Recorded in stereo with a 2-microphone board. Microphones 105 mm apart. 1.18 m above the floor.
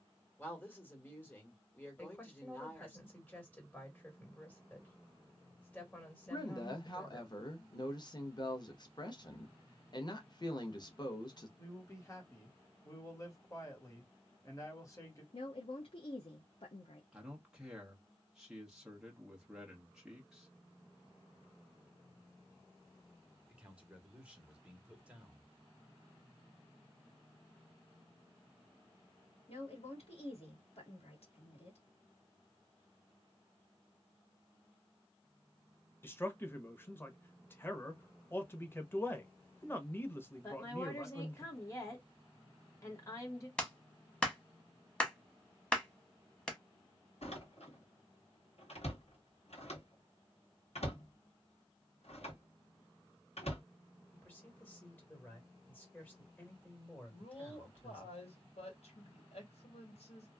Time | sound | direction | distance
0.4 | a woman speaking | 20° left (ahead or behind) | 1.6 m
2.0 | a woman speaking | 15° left (ahead or behind) | 1.7 m
6.3 | a woman speaking | 45° left (ahead or behind) | 0.9 m
11.6 | a man speaking | 30° left (ahead or behind) | 1.4 m
15.3 | a woman speaking | 65° left (ahead or behind) | 0.7 m
17.1 | a man speaking | 5° right (ahead or behind) | 0.8 m
23.5 | a man speaking | 10° right (ahead or behind) | 1.2 m
29.5 | a woman speaking | 85° left | 1.7 m
36.0 | a man speaking | 20° left (ahead or behind) | 0.8 m
40.4 | a woman speaking | 30° left (ahead or behind) | 1.7 m
43.6 | a clap | 10° left (ahead or behind) | 1.0 m
47.2 | a door slam | 85° left | 1.6 m
54.1 | a man speaking | 15° left (ahead or behind) | 1.8 m
57.1 | a woman speaking | 80° left | 1.9 m